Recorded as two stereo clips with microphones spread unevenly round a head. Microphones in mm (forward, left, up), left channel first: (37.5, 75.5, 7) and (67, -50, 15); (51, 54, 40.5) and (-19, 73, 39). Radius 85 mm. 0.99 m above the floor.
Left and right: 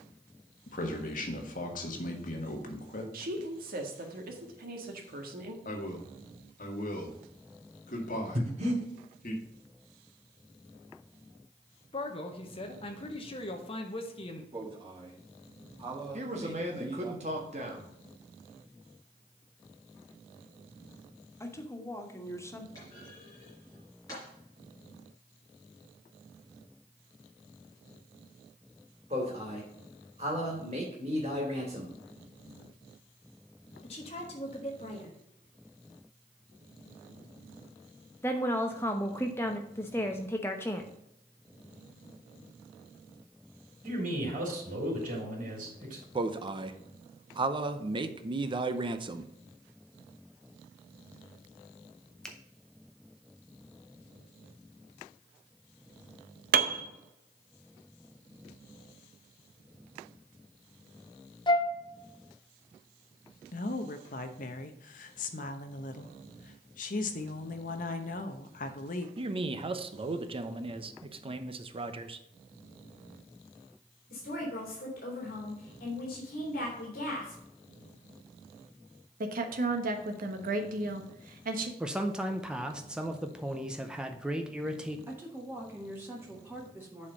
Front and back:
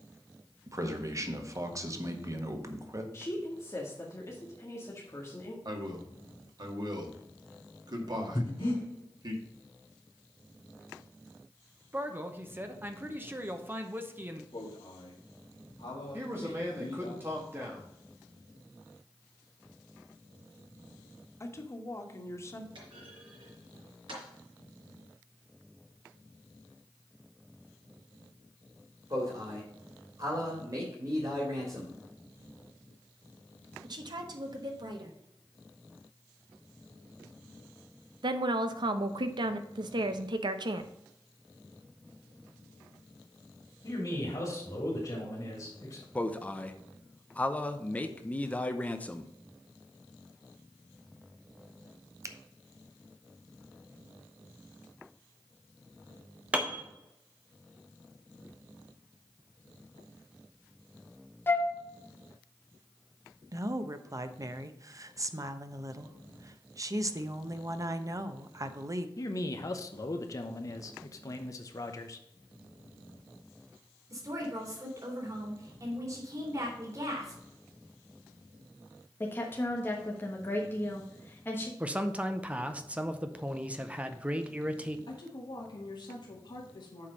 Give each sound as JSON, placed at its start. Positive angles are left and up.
{"t": 0.7, "sound": "a man speaking", "azimuth_deg": 125, "distance_m": 1.5}
{"t": 3.1, "sound": "a woman speaking", "azimuth_deg": -80, "distance_m": 1.6}
{"t": 5.7, "sound": "a man speaking", "azimuth_deg": 140, "distance_m": 1.8}
{"t": 8.3, "sound": "breathing", "azimuth_deg": -55, "distance_m": 2.0}
{"t": 11.9, "sound": "a man speaking", "azimuth_deg": 120, "distance_m": 0.9}
{"t": 14.5, "sound": "a man speaking", "azimuth_deg": -30, "distance_m": 1.8}
{"t": 16.1, "sound": "a man speaking", "azimuth_deg": -130, "distance_m": 1.5}
{"t": 21.4, "sound": "a woman speaking", "azimuth_deg": 35, "distance_m": 1.5}
{"t": 22.8, "sound": "a clunk", "azimuth_deg": 175, "distance_m": 3.5}
{"t": 29.1, "sound": "a man speaking", "azimuth_deg": -135, "distance_m": 2.5}
{"t": 33.8, "sound": "a woman speaking", "azimuth_deg": 155, "distance_m": 1.4}
{"t": 38.2, "sound": "a woman speaking", "azimuth_deg": 175, "distance_m": 0.7}
{"t": 43.8, "sound": "a man speaking", "azimuth_deg": -65, "distance_m": 3.5}
{"t": 46.1, "sound": "a man speaking", "azimuth_deg": -70, "distance_m": 0.7}
{"t": 52.2, "sound": "a finger snap", "azimuth_deg": -175, "distance_m": 0.7}
{"t": 56.5, "sound": "a piano", "azimuth_deg": -115, "distance_m": 0.6}
{"t": 61.5, "sound": "a flute", "azimuth_deg": 45, "distance_m": 0.9}
{"t": 63.5, "sound": "a woman speaking", "azimuth_deg": 125, "distance_m": 0.8}
{"t": 69.2, "sound": "a man speaking", "azimuth_deg": -40, "distance_m": 0.9}
{"t": 74.1, "sound": "a woman speaking", "azimuth_deg": 125, "distance_m": 2.5}
{"t": 79.2, "sound": "a woman speaking", "azimuth_deg": -80, "distance_m": 1.2}
{"t": 81.8, "sound": "a man speaking", "azimuth_deg": -160, "distance_m": 0.7}
{"t": 85.1, "sound": "a woman speaking", "azimuth_deg": -5, "distance_m": 1.6}